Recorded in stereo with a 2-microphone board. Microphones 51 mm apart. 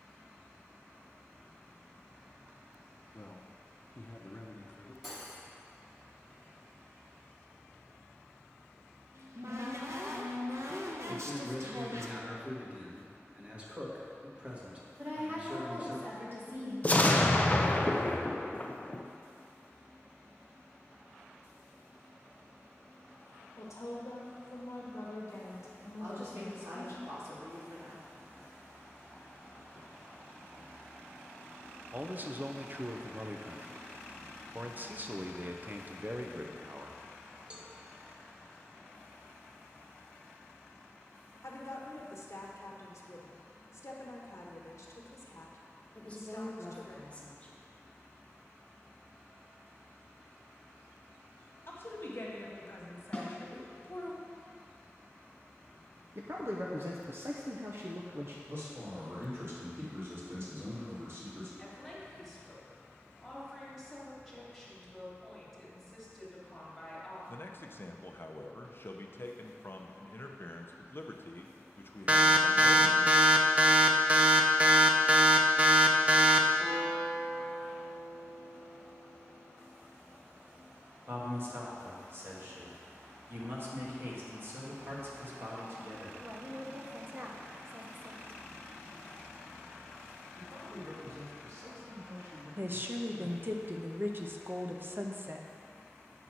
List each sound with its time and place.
3.1 s a man speaking: 35° left (ahead or behind), 0.6 m
5.0 s cutlery clinking: 5° right (ahead or behind), 1.7 m
9.1 s a cupboard door: 65° right (ahead or behind), 0.7 m
11.1 s a man speaking: 25° right (ahead or behind), 1.5 m
15.0 s a woman speaking: 45° right (ahead or behind), 2 m
16.8 s an explosion: 30° left (ahead or behind), 0.6 m
23.6 s a woman speaking: 75° left (ahead or behind), 1.0 m
26.0 s a woman speaking: 70° right (ahead or behind), 2.5 m
31.9 s a man speaking: 40° right (ahead or behind), 0.5 m
37.5 s a cowbell: 20° right (ahead or behind), 0.7 m
41.4 s a woman speaking: 75° left (ahead or behind), 1.1 m
46.0 s a woman speaking: 25° left (ahead or behind), 1.1 m
51.7 s a woman speaking: 50° left (ahead or behind), 1.1 m
53.1 s a snare drum: 15° left (ahead or behind), 1.8 m
56.1 s a man speaking: 55° right (ahead or behind), 0.6 m
58.5 s a man speaking: 55° right (ahead or behind), 2.0 m
61.6 s a woman speaking: 5° right (ahead or behind), 2.5 m
67.3 s a man speaking: 45° left (ahead or behind), 0.6 m
72.1 s an alarm: 25° right (ahead or behind), 0.6 m
76.6 s a guitar: 15° right (ahead or behind), 2 m
81.1 s a man speaking: 50° right (ahead or behind), 1.5 m
86.2 s a woman speaking: 45° right (ahead or behind), 0.8 m
90.3 s a man speaking: 65° right (ahead or behind), 1.9 m
92.6 s a woman speaking: 45° right (ahead or behind), 0.6 m